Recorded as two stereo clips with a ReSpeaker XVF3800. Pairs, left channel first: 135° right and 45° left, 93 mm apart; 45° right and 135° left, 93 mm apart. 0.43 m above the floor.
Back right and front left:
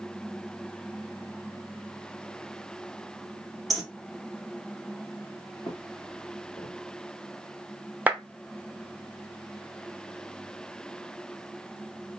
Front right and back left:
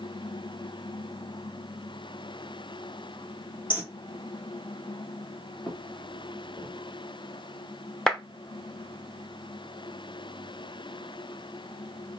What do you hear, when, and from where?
3.7 s a bird: 135° left, 1.1 m
5.7 s footsteps: 120° right, 1.7 m; by 6.8 s 145° right, 2.5 m
8.1 s a clap: 25° left, 0.6 m